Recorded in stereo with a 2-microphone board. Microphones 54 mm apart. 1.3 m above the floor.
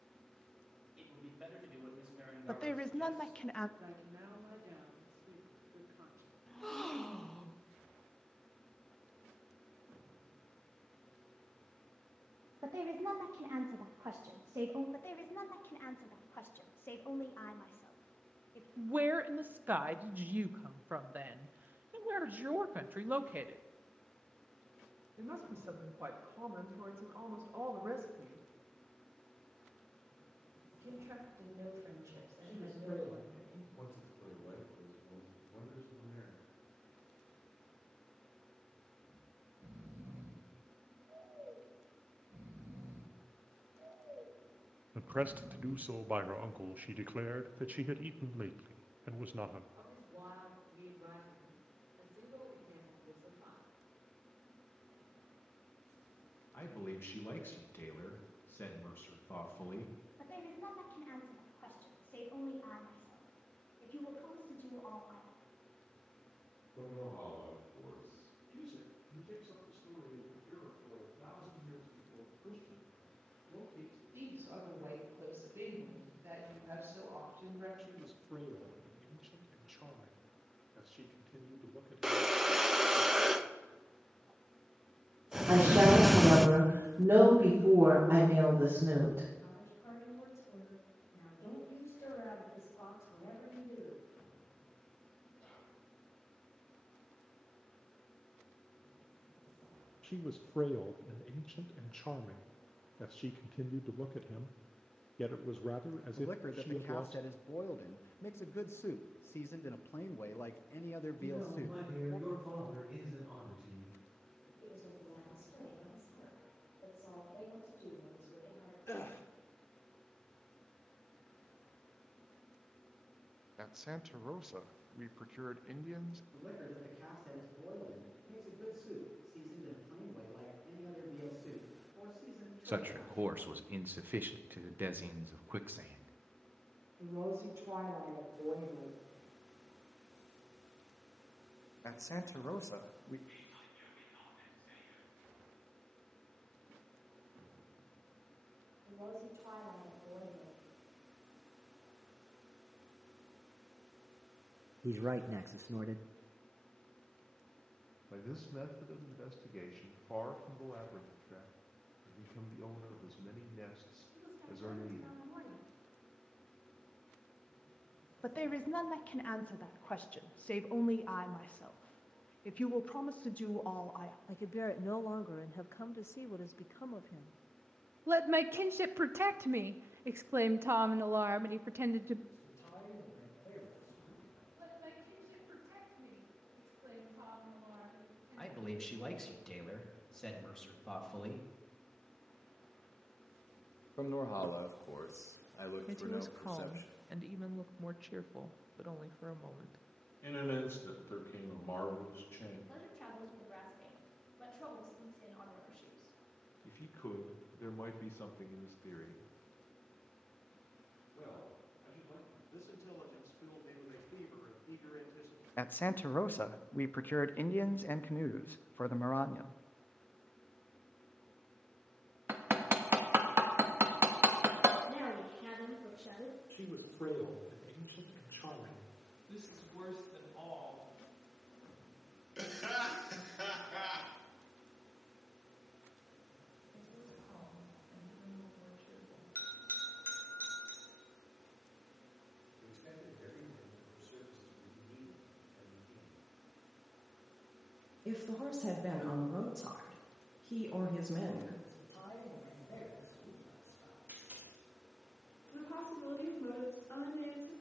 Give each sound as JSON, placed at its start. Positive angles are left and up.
{"t": 1.0, "sound": "a man speaking", "side_deg": -15, "distance_m": 6.0}
{"t": 2.5, "sound": "a woman speaking", "side_deg": 15, "distance_m": 0.6}
{"t": 3.8, "sound": "a woman speaking", "side_deg": -80, "distance_m": 2.5}
{"t": 6.5, "sound": "a gasp", "side_deg": 10, "distance_m": 0.9}
{"t": 12.6, "sound": "a woman speaking", "side_deg": -75, "distance_m": 1.0}
{"t": 14.9, "sound": "a woman speaking", "side_deg": 45, "distance_m": 1.3}
{"t": 18.8, "sound": "a woman speaking", "side_deg": -30, "distance_m": 0.7}
{"t": 25.2, "sound": "a woman speaking", "side_deg": -50, "distance_m": 2.0}
{"t": 30.8, "sound": "a woman speaking", "side_deg": -80, "distance_m": 4.5}
{"t": 32.4, "sound": "a man speaking", "side_deg": 35, "distance_m": 3.5}
{"t": 33.8, "sound": "a man speaking", "side_deg": 65, "distance_m": 4.5}
{"t": 39.0, "sound": "snoring", "side_deg": -55, "distance_m": 2.0}
{"t": 45.0, "sound": "a man speaking", "side_deg": -30, "distance_m": 0.7}
{"t": 49.8, "sound": "a woman speaking", "side_deg": -75, "distance_m": 4.5}
{"t": 56.5, "sound": "a man speaking", "side_deg": 45, "distance_m": 1.7}
{"t": 60.2, "sound": "a woman speaking", "side_deg": 40, "distance_m": 4.0}
{"t": 66.8, "sound": "a man speaking", "side_deg": 50, "distance_m": 5.0}
{"t": 68.5, "sound": "a man speaking", "side_deg": 20, "distance_m": 5.5}
{"t": 74.1, "sound": "a woman speaking", "side_deg": -50, "distance_m": 7.0}
{"t": 77.8, "sound": "a man speaking", "side_deg": -5, "distance_m": 2.5}
{"t": 82.0, "sound": "breathing", "side_deg": -10, "distance_m": 0.6}
{"t": 85.5, "sound": "a woman speaking", "side_deg": -50, "distance_m": 3.0}
{"t": 89.4, "sound": "a woman speaking", "side_deg": 70, "distance_m": 8.0}
{"t": 95.3, "sound": "whispering", "side_deg": 20, "distance_m": 5.5}
{"t": 100.0, "sound": "a man speaking", "side_deg": 15, "distance_m": 0.7}
{"t": 106.2, "sound": "a man speaking", "side_deg": 50, "distance_m": 0.9}
{"t": 111.2, "sound": "a man speaking", "side_deg": -10, "distance_m": 5.0}
{"t": 114.6, "sound": "a woman speaking", "side_deg": 55, "distance_m": 5.0}
{"t": 118.9, "sound": "a gasp", "side_deg": 50, "distance_m": 1.1}
{"t": 123.6, "sound": "a man speaking", "side_deg": -10, "distance_m": 0.7}
{"t": 126.3, "sound": "a man speaking", "side_deg": -10, "distance_m": 4.5}
{"t": 132.7, "sound": "a man speaking", "side_deg": -35, "distance_m": 0.9}
{"t": 137.0, "sound": "a woman speaking", "side_deg": -60, "distance_m": 3.5}
{"t": 141.8, "sound": "a man speaking", "side_deg": 65, "distance_m": 1.1}
{"t": 143.3, "sound": "whispering", "side_deg": 25, "distance_m": 6.0}
{"t": 148.8, "sound": "a woman speaking", "side_deg": -75, "distance_m": 5.0}
{"t": 154.8, "sound": "a man speaking", "side_deg": -55, "distance_m": 0.5}
{"t": 158.1, "sound": "a man speaking", "side_deg": 10, "distance_m": 1.2}
{"t": 164.1, "sound": "a woman speaking", "side_deg": -55, "distance_m": 4.0}
{"t": 168.2, "sound": "a woman speaking", "side_deg": 25, "distance_m": 0.8}
{"t": 174.3, "sound": "a woman speaking", "side_deg": 50, "distance_m": 0.5}
{"t": 178.1, "sound": "a woman speaking", "side_deg": -45, "distance_m": 0.6}
{"t": 182.3, "sound": "a man speaking", "side_deg": 65, "distance_m": 8.0}
{"t": 184.6, "sound": "a woman speaking", "side_deg": -80, "distance_m": 6.0}
{"t": 188.4, "sound": "a man speaking", "side_deg": 15, "distance_m": 2.0}
{"t": 194.0, "sound": "a man speaking", "side_deg": 70, "distance_m": 1.3}
{"t": 195.9, "sound": "a woman speaking", "side_deg": 0, "distance_m": 0.6}
{"t": 200.2, "sound": "a man speaking", "side_deg": 55, "distance_m": 2.5}
{"t": 202.7, "sound": "a woman speaking", "side_deg": 20, "distance_m": 4.5}
{"t": 206.6, "sound": "a man speaking", "side_deg": 50, "distance_m": 1.6}
{"t": 211.2, "sound": "a man speaking", "side_deg": 50, "distance_m": 3.0}
{"t": 212.5, "sound": "a man speaking", "side_deg": 75, "distance_m": 3.0}
{"t": 215.6, "sound": "a man speaking", "side_deg": 40, "distance_m": 0.6}
{"t": 222.3, "sound": "hammering", "side_deg": -45, "distance_m": 1.1}
{"t": 224.9, "sound": "a woman speaking", "side_deg": -15, "distance_m": 2.5}
{"t": 226.5, "sound": "a man speaking", "side_deg": 55, "distance_m": 3.0}
{"t": 229.3, "sound": "a woman speaking", "side_deg": 20, "distance_m": 8.0}
{"t": 232.4, "sound": "laughter", "side_deg": -5, "distance_m": 2.5}
{"t": 236.7, "sound": "a woman speaking", "side_deg": -15, "distance_m": 6.5}
{"t": 239.3, "sound": "a bell", "side_deg": 50, "distance_m": 3.5}
{"t": 242.6, "sound": "a man speaking", "side_deg": 5, "distance_m": 8.0}
{"t": 248.1, "sound": "a woman speaking", "side_deg": -15, "distance_m": 1.8}
{"t": 251.6, "sound": "a man speaking", "side_deg": 75, "distance_m": 8.0}
{"t": 254.1, "sound": "a dropped coin", "side_deg": -35, "distance_m": 6.0}
{"t": 255.5, "sound": "a woman speaking", "side_deg": 55, "distance_m": 6.0}